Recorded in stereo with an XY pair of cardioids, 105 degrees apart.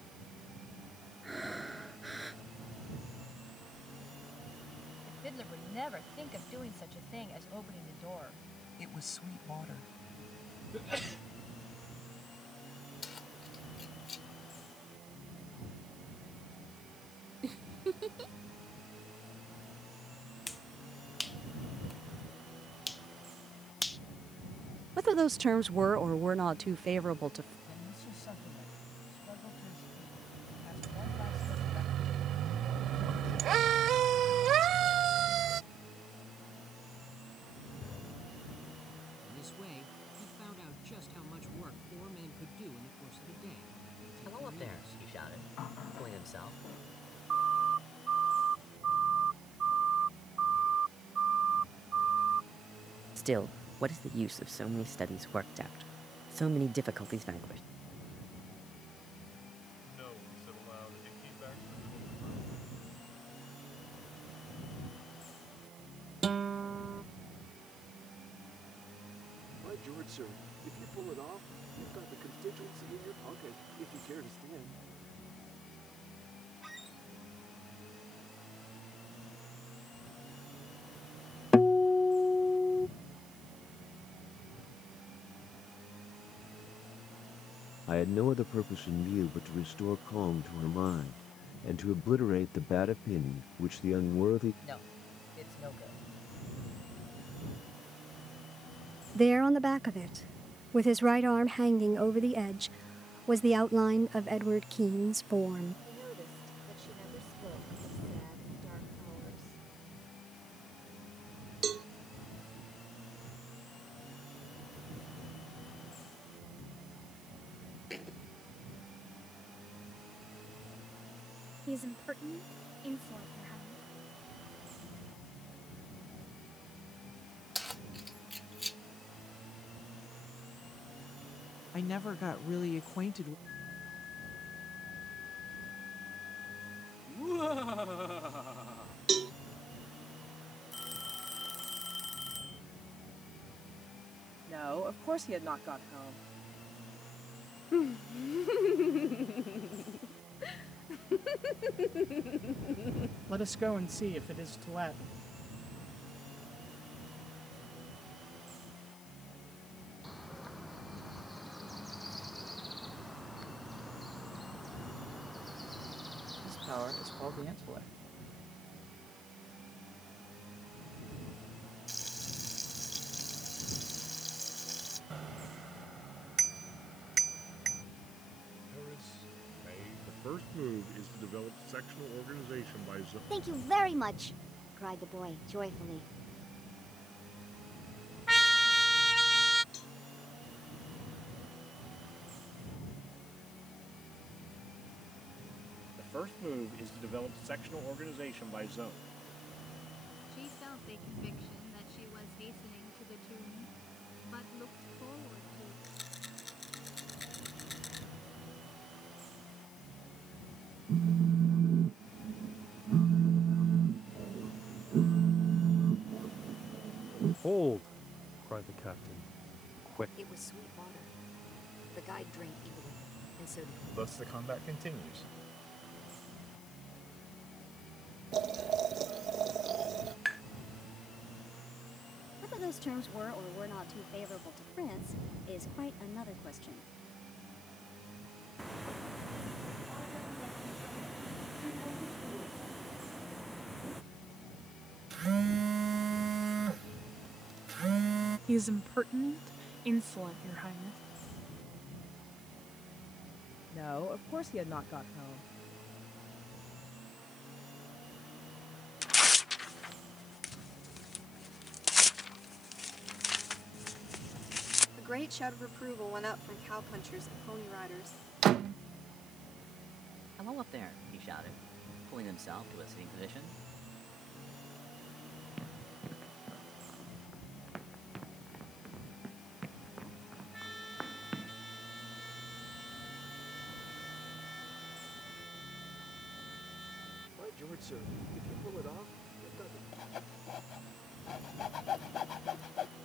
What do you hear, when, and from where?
1.2 s breathing: 10° right
5.1 s a woman speaking: 10° left
8.8 s a woman speaking: 35° left
10.7 s a sneeze: straight ahead
13.0 s keys jangling: 45° left
17.4 s a giggle: 30° right
20.5 s a finger snap: 15° left
25.0 s a woman speaking: 40° right
27.7 s a man speaking: 50° left
30.8 s a siren: 65° right
37.8 s a drawer: 55° left
39.2 s a man speaking: straight ahead
44.2 s a man speaking: 45° left
45.6 s a running tap: 70° left
47.3 s a siren: 40° right
53.2 s a man speaking: 25° right
59.9 s a man speaking: 55° left
66.2 s a guitar: 40° right
69.6 s a man speaking: 55° right
76.6 s a squeak: 5° right
81.5 s a guitar: 25° left
87.9 s a man speaking: 65° left
94.6 s a man speaking: 45° left
99.2 s a woman speaking: 15° right
105.8 s a woman speaking: 30° right
111.6 s a cowbell: 55° right
117.9 s a thud: 10° left
121.7 s a woman speaking: 5° right
127.5 s keys jangling: 5° left
131.7 s a woman speaking: 45° left
133.4 s a flute: 60° left
137.1 s laughter: 15° left
139.1 s a cowbell: 35° right
140.7 s a phone ringing: 15° left
144.5 s a woman speaking: 30° right
147.7 s laughter: 45° left
153.3 s a man speaking: 15° right
160.0 s a bird: 5° left
166.4 s a man speaking: 45° right
171.9 s frying: straight ahead
175.1 s a bicycle bell: 40° right
178.7 s a man speaking: 5° right
180.1 s a man speaking: 60° right
183.3 s a woman speaking: 10° right
188.3 s a trumpet: straight ahead
189.7 s a cowbell: 70° left
196.0 s a man speaking: 20° right
200.3 s a woman speaking: 40° left
205.8 s a rattle: 20° left
210.9 s a phone buzzing: 55° right
217.4 s a man speaking: 15° left
220.2 s a woman speaking: 30° left
223.9 s a man speaking: 25° right
228.3 s boiling: 60° right
230.2 s tapping: straight ahead
232.4 s a woman speaking: 45° left
238.6 s footsteps: straight ahead
245.1 s a phone buzzing: 45° right
248.5 s a woman speaking: 10° right
253.7 s a woman speaking: 35° left
259.0 s tearing paper: 30° left
265.0 s a woman speaking: 5° right
268.4 s a door slam: 70° right
270.4 s a man speaking: 60° right
275.6 s running footsteps: 15° right
280.5 s a trumpet: straight ahead
287.4 s a man speaking: 15° right
289.9 s sawing: 55° left